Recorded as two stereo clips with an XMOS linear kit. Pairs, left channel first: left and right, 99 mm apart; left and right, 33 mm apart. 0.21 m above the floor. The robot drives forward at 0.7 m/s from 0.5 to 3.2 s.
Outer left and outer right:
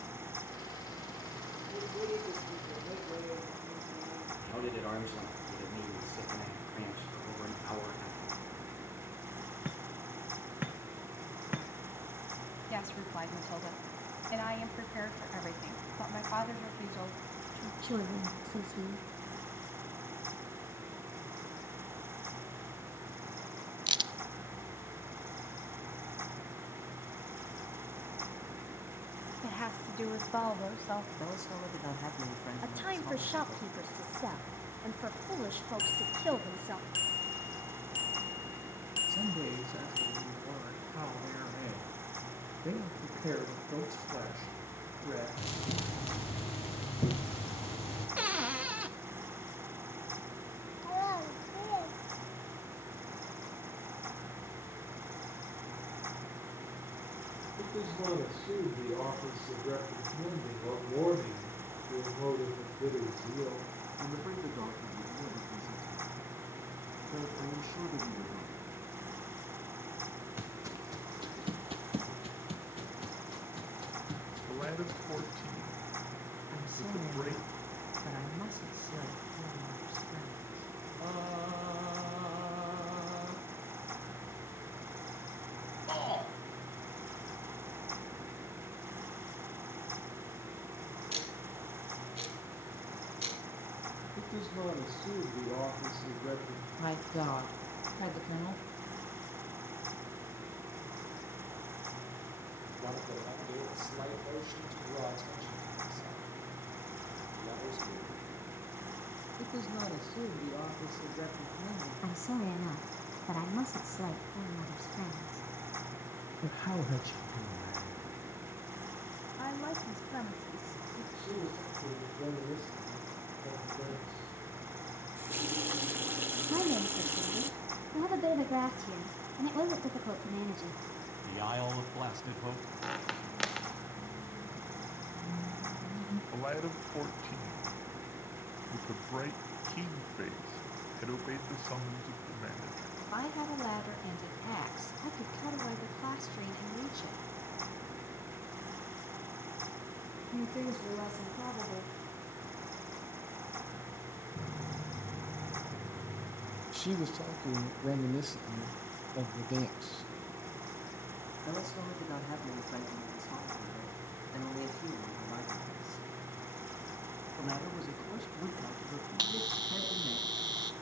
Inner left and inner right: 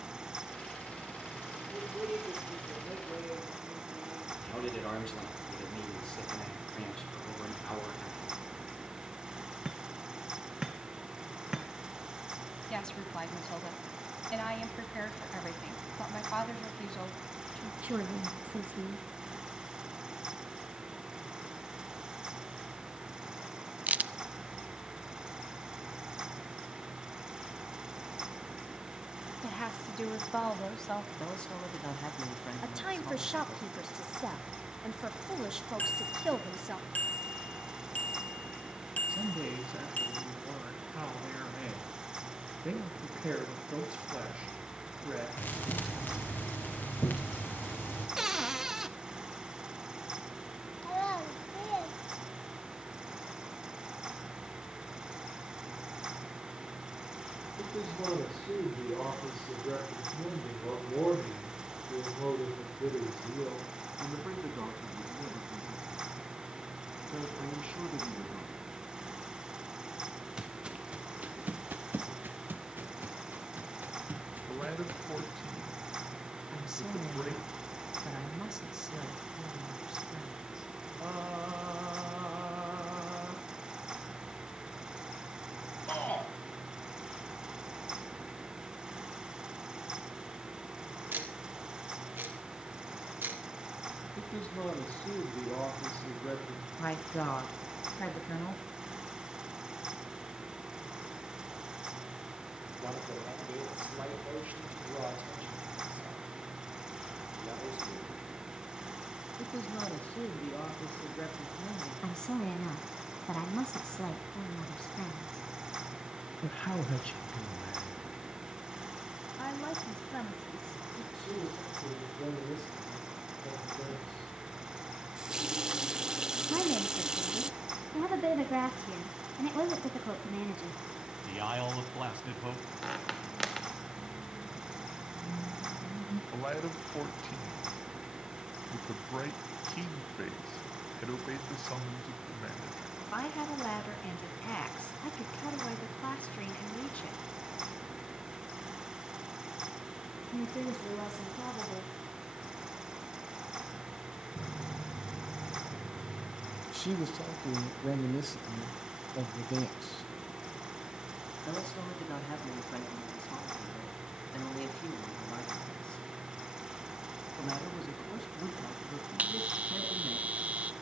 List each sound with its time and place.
1.7 s a woman speaking: 25° right (ahead or behind), 6 m; by 4.3 s 30° right (ahead or behind), 5 m
4.4 s a man speaking: 25° left (ahead or behind), 6.5 m
9.7 s hammering: 20° right (ahead or behind), 2.5 m
12.7 s a woman speaking: 25° left (ahead or behind), 1.8 m
17.8 s a woman speaking: 50° right (ahead or behind), 4 m
23.9 s a crack: 50° right (ahead or behind), 0.6 m
29.4 s a woman speaking: 20° left (ahead or behind), 1.4 m
31.2 s a man speaking: 30° left (ahead or behind), 1.4 m
32.6 s a woman speaking: 20° right (ahead or behind), 1.2 m
35.8 s a bicycle bell: 55° left (ahead or behind), 3 m
39.1 s a man speaking: 35° right (ahead or behind), 4 m
45.4 s a thud: 85° left, 4 m
48.2 s a cupboard door: 15° right (ahead or behind), 0.9 m
50.8 s a child speaking: 30° left (ahead or behind), 1.0 m
57.6 s a man speaking: 10° left (ahead or behind), 8 m
64.0 s a man speaking: 40° right (ahead or behind), 2.5 m
70.4 s footsteps: 25° right (ahead or behind), 2.5 m; by 75.3 s 50° right (ahead or behind), 5.5 m
74.5 s a man speaking: centre (ahead or behind), 3 m
76.5 s a woman speaking: 20° right (ahead or behind), 3 m
81.0 s singing: 70° right (ahead or behind), 4.5 m
85.9 s a shout: 55° left (ahead or behind), 4.5 m
91.1 s ticking: 85° right, 2 m
94.2 s a man speaking: 40° left (ahead or behind), 6 m
96.8 s a woman speaking: 65° left (ahead or behind), 2.5 m
102.8 s a man speaking: 50° right (ahead or behind), 5 m
109.4 s a man speaking: 45° left (ahead or behind), 4 m
112.0 s a woman speaking: 30° left (ahead or behind), 1.5 m
116.4 s a man speaking: 35° left (ahead or behind), 2 m
119.4 s a woman speaking: 30° left (ahead or behind), 1.7 m
121.1 s a man speaking: 15° left (ahead or behind), 8 m
125.2 s a running tap: 20° right (ahead or behind), 0.7 m
126.5 s a woman speaking: 45° right (ahead or behind), 1.5 m
131.3 s a man speaking: 40° right (ahead or behind), 1.5 m
132.8 s a squeak: 5° left (ahead or behind), 1.4 m
136.3 s a man speaking: 15° left (ahead or behind), 1.0 m
143.0 s a woman speaking: 40° left (ahead or behind), 1.9 m
150.3 s a woman speaking: 5° left (ahead or behind), 4 m
154.4 s footsteps: 30° left (ahead or behind), 1.0 m; by 156.6 s 10° right (ahead or behind), 2.5 m
156.7 s a man speaking: centre (ahead or behind), 1.1 m
161.4 s a man speaking: 35° left (ahead or behind), 3 m
167.4 s a man speaking: centre (ahead or behind), 2.5 m
169.2 s a bell: 45° right (ahead or behind), 0.6 m